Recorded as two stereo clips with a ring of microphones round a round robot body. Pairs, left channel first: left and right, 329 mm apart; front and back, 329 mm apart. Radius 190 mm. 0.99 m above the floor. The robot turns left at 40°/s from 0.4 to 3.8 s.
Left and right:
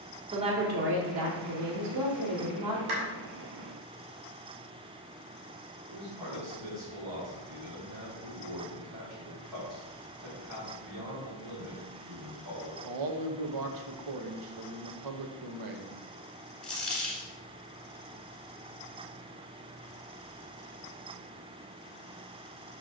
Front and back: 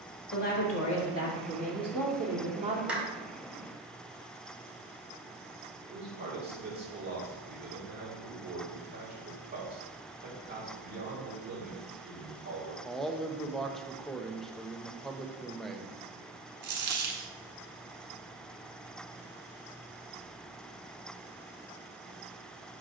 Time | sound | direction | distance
0.3 | a woman speaking | 15° right | 3 m
2.9 | a clap | 95° right | 2.5 m
5.9 | a man speaking | 120° right | 4.5 m
12.8 | a man speaking | 90° right | 1.1 m
16.6 | a dropped coin | 175° left | 1.0 m